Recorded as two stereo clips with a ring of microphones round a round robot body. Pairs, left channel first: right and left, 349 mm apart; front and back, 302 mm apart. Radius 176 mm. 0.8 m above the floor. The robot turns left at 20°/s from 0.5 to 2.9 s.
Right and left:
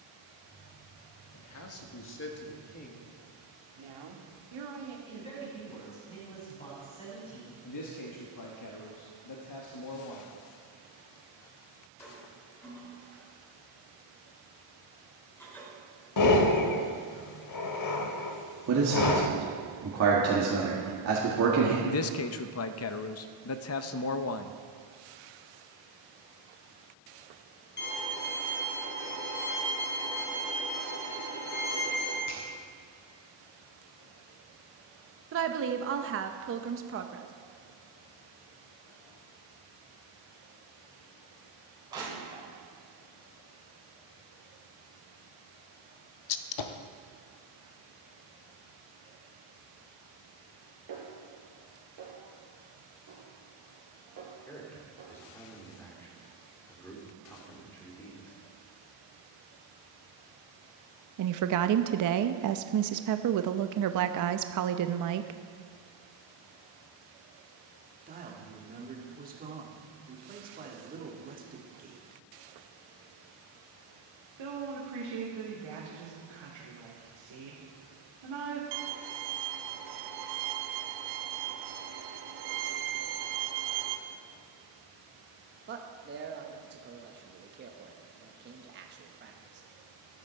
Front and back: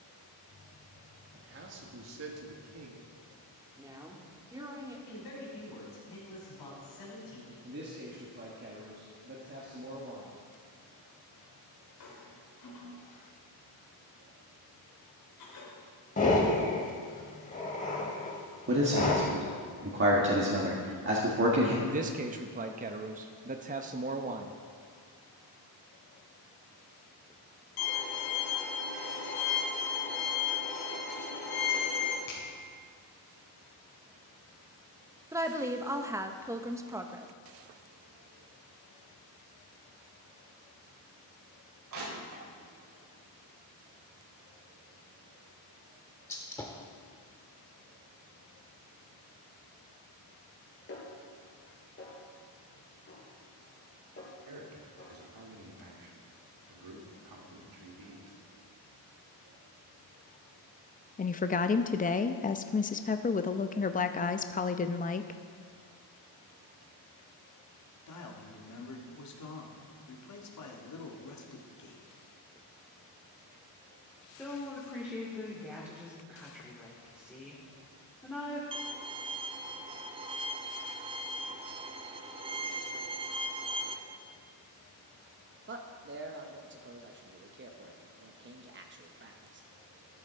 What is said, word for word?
Hapsburus said to the king, "Now, here I am." In very few words, Nicholas Bob seventeen. In this case, replied Caderousse, let's have some more wine. What is it? Inquired Tennyson owner. As before, Kincaid? In this case, replied Caderousse, let's have some more wine. But I believe I'll have Pilgrim's Progress. And you forgot him today? Asked Missus Pepper with a look in her black eyes Polly didn't like. Dial, he remembered, was gone, replaced by a little rusted gate. Don't appreciate the advantages of country life, see? And I've... But there are principles I should really care for when it came to actual practice.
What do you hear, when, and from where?
1.3 s a man speaking: 125° right, 1.4 m; by 3.1 s 155° right, 1.4 m
3.8 s a woman speaking: 100° left, 2 m
5.1 s a man speaking: 15° right, 5.5 m
7.6 s a man speaking: 120° right, 1.2 m
12.0 s a toilet flushing: 5° right, 3 m
16.2 s breathing: 65° right, 0.8 m
18.7 s a man speaking: 135° left, 1.8 m
21.8 s a man speaking: 125° right, 0.6 m
27.8 s a violin: 30° right, 4 m
32.3 s a finger snap: 35° right, 5.5 m
35.3 s a woman speaking: 105° left, 0.8 m
41.9 s crushing: 170° left, 4 m
46.3 s a gunshot: 80° right, 0.6 m
50.9 s a snare drum: 50° left, 4 m
54.5 s a man speaking: 175° right, 2.5 m
61.2 s a woman speaking: 60° left, 0.6 m
68.1 s a man speaking: 25° left, 2.0 m
74.4 s a woman speaking: 80° left, 2.5 m
78.7 s a violin: 110° left, 1.5 m
85.7 s a man speaking: 140° left, 1.1 m